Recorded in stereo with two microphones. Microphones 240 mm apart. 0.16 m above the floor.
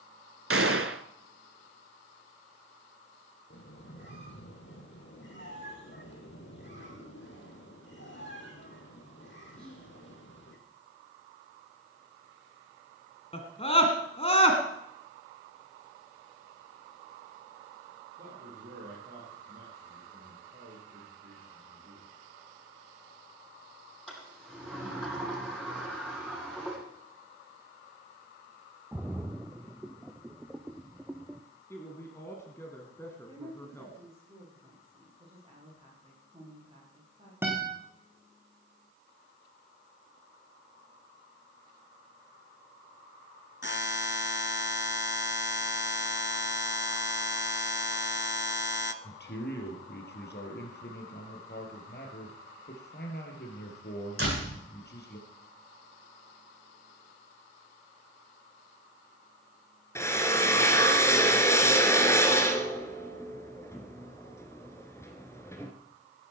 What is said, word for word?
Ah! Ah! That was where I thought the connection between college education and business. It will be altogether better for her health. Schools of medicine, such as allopathic, homeopathic, plastic. Material creatures are infinite on the part of matter, but finite in their form, which is limited.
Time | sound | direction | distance
0.5 | a gunshot | 65° right (ahead or behind) | 0.7 m
3.5 | a squeak | 50° left (ahead or behind) | 3.5 m
9.6 | whispering | 5° left (ahead or behind) | 3 m
13.3 | a scream | 25° left (ahead or behind) | 1.6 m
18.2 | a man speaking | 35° right (ahead or behind) | 5.5 m
24.1 | a sliding door | centre (ahead or behind) | 7 m
28.9 | a splash | 5° right (ahead or behind) | 0.8 m
31.7 | a woman speaking | 10° left (ahead or behind) | 1.7 m
33.2 | a woman speaking | 25° right (ahead or behind) | 10 m
37.4 | a guitar | 10° right (ahead or behind) | 3.5 m
43.6 | a buzzer | 50° left (ahead or behind) | 0.6 m
49.0 | a man speaking | 45° left (ahead or behind) | 3.5 m
54.2 | a door slam | 60° right (ahead or behind) | 8 m
60.0 | a drill | 10° left (ahead or behind) | 1.4 m